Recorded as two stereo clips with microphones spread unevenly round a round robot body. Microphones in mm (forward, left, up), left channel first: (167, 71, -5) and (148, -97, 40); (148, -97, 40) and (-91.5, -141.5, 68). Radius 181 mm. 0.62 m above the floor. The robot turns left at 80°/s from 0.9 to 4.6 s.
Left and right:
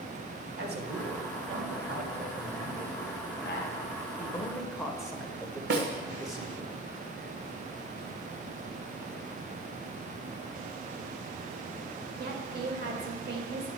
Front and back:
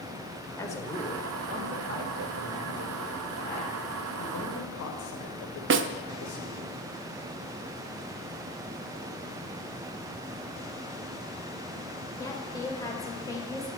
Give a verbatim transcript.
as a rule, the only caught sight of the dead in the sea. Yeah, you had some famous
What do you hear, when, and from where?
0.6 s a man speaking: 65° right, 2 m; by 6.7 s 5° right, 2 m
5.7 s a snare drum: 125° right, 0.5 m
12.2 s a woman speaking: 65° right, 2.5 m